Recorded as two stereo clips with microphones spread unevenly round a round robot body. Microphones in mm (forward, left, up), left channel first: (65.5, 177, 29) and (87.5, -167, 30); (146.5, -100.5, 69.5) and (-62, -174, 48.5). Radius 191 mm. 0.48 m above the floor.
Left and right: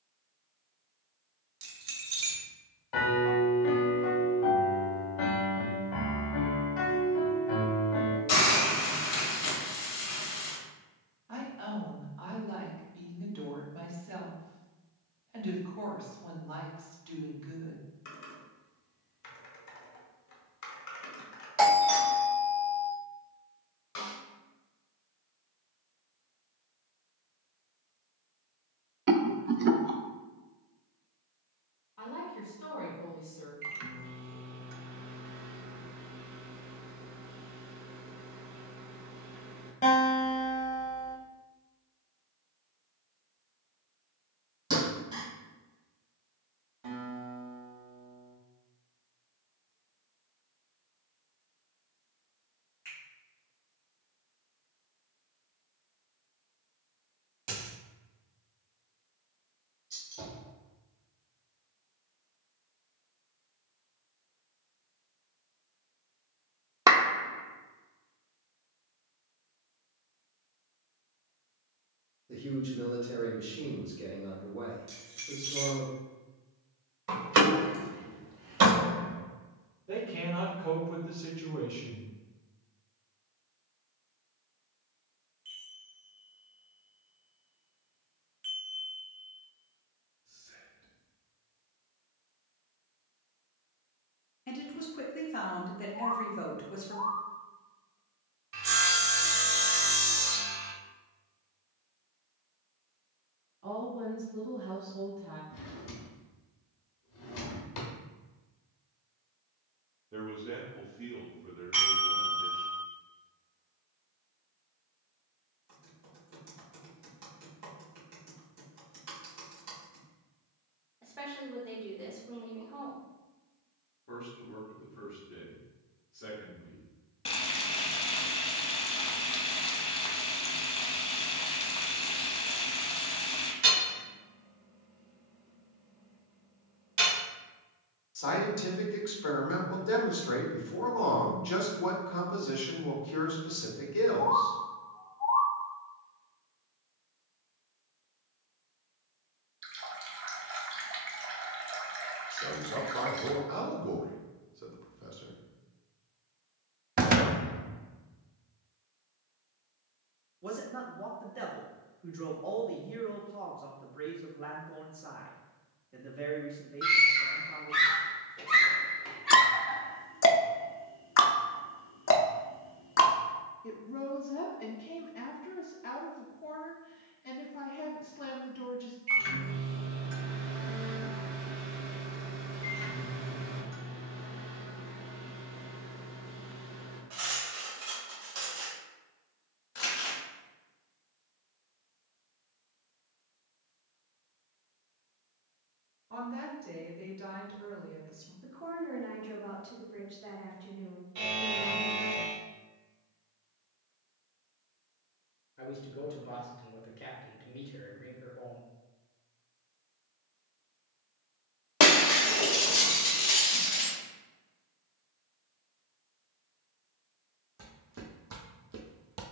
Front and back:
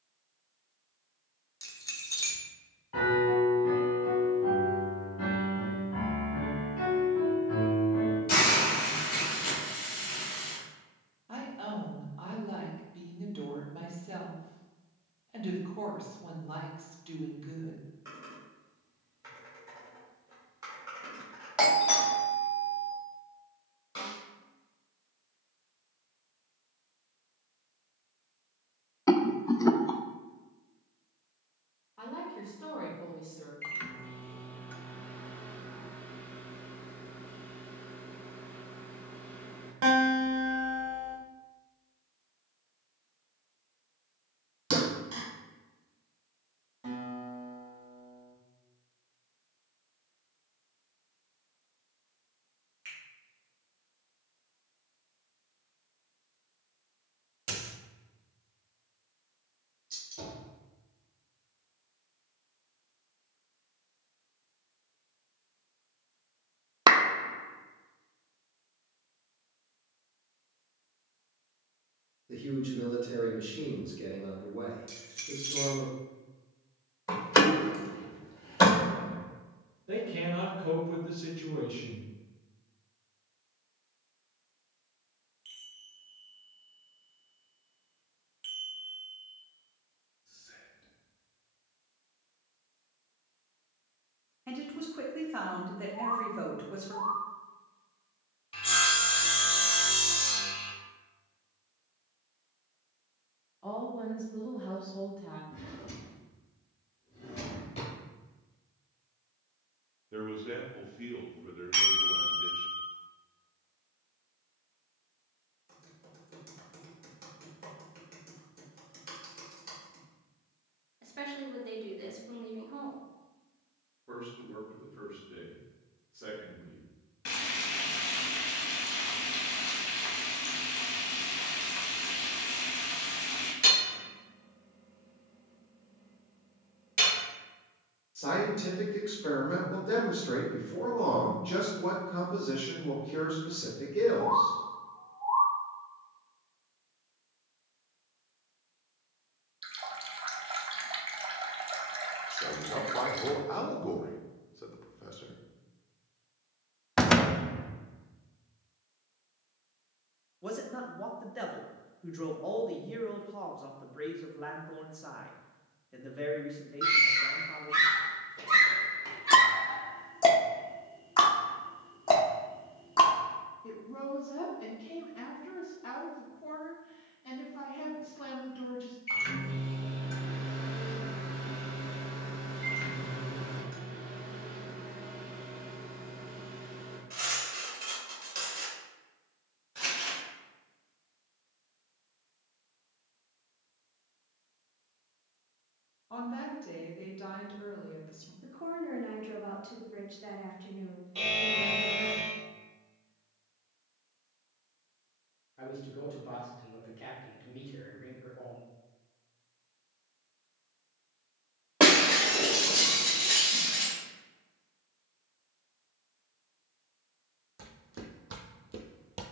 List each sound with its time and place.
1.6 s keys jangling: 60° right, 1.0 m
2.9 s a piano: 70° left, 0.7 m
8.3 s a hiss: 65° left, 1.1 m
11.3 s a woman speaking: 105° right, 1.4 m
18.1 s typing on a keyboard: 125° left, 0.9 m
21.6 s a doorbell: 90° right, 1.5 m
23.9 s a snare drum: 90° left, 1.7 m
29.1 s a rattle: 55° right, 0.5 m
32.0 s a woman speaking: 110° left, 1.7 m
33.6 s a microwave: 65° right, 0.7 m
39.8 s a guitar: 165° left, 0.6 m
44.7 s a thud: 165° right, 2.0 m
46.8 s a guitar: 100° right, 1.9 m
52.9 s a finger snap: 175° left, 1.6 m
57.5 s a dropped coin: 135° right, 0.9 m
59.9 s a gunshot: 150° right, 1.5 m
66.9 s a clap: 150° right, 0.5 m
72.3 s a man speaking: 150° right, 1.5 m
74.9 s keys jangling: 110° right, 1.4 m
77.1 s a door slam: 55° right, 1.7 m
79.9 s a man speaking: 155° right, 1.9 m
85.5 s a chime: 115° right, 0.8 m
90.2 s whispering: 50° right, 1.6 m
94.5 s a woman speaking: 135° left, 0.8 m
95.9 s a bird: 75° left, 1.0 m
98.5 s sawing: 45° right, 1.0 m
103.6 s a woman speaking: 70° right, 1.0 m
105.5 s a drawer: 90° left, 1.3 m
110.1 s a man speaking: 145° right, 1.1 m
111.7 s a bell: 170° right, 0.6 m
115.7 s typing on a keyboard: 125° right, 1.8 m
121.0 s a woman speaking: 170° right, 1.0 m
124.1 s a man speaking: 130° left, 1.3 m
127.2 s frying: 20° left, 0.8 m
133.6 s hammering: 125° right, 1.7 m
138.2 s a man speaking: 85° left, 1.2 m
144.2 s a bird: 95° left, 0.8 m
149.6 s a running tap: 115° right, 0.7 m
152.3 s a man speaking: 60° right, 1.2 m
157.0 s a door slam: 80° right, 0.6 m
160.4 s a man speaking: 85° right, 0.9 m
166.8 s a scream: 175° right, 0.9 m
169.3 s ticking: 80° left, 0.7 m
173.6 s a woman speaking: 70° left, 0.8 m
179.1 s a microwave: 60° right, 1.9 m
182.6 s a microwave: 150° right, 0.9 m
187.1 s cutlery clinking: 115° right, 1.3 m
189.8 s crumpling: 130° left, 1.4 m
196.1 s a woman speaking: 40° right, 1.3 m
198.4 s a woman speaking: 135° right, 1.4 m
201.2 s a buzzer: 110° right, 1.3 m
205.6 s a man speaking: 60° left, 1.0 m
211.8 s breaking glass: 115° left, 1.2 m
217.6 s footsteps: 140° right, 1.3 m; by 219.2 s 105° right, 0.6 m